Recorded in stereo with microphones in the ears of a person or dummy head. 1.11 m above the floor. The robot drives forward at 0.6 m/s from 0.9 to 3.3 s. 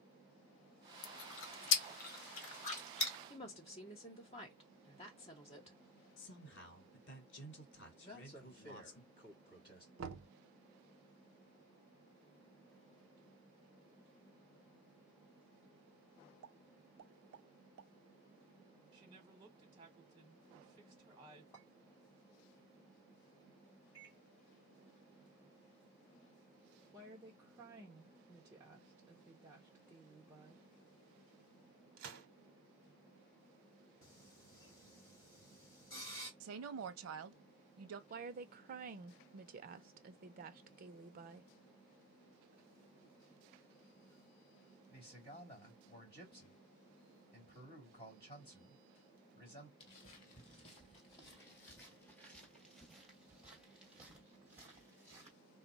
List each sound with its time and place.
1.0 s chewing: 75° left (ahead or behind), 0.8 m; by 3.2 s 30° left (ahead or behind), 1.5 m
3.3 s a woman speaking: 30° left (ahead or behind), 1.4 m
6.2 s a man speaking: 55° left (ahead or behind), 1.3 m
8.0 s a man speaking: 25° left (ahead or behind), 3 m
10.0 s knocking: 75° right (ahead or behind), 0.9 m
16.4 s a pop: 70° right (ahead or behind), 0.8 m
18.9 s a woman speaking: 25° right (ahead or behind), 1.7 m
21.5 s a clink: 10° left (ahead or behind), 2.5 m
23.9 s a microwave: 10° left (ahead or behind), 1.6 m
26.9 s a woman speaking: 15° right (ahead or behind), 0.9 m
32.0 s a gunshot: 75° right (ahead or behind), 1.0 m
34.0 s singing: 20° left (ahead or behind), 2 m
36.4 s a woman speaking: 85° right, 0.7 m
38.1 s a woman speaking: 50° right (ahead or behind), 0.7 m
44.9 s a man speaking: 20° left (ahead or behind), 3 m
49.8 s footsteps: 30° left (ahead or behind), 1.3 m; by 55.4 s 15° right (ahead or behind), 2.5 m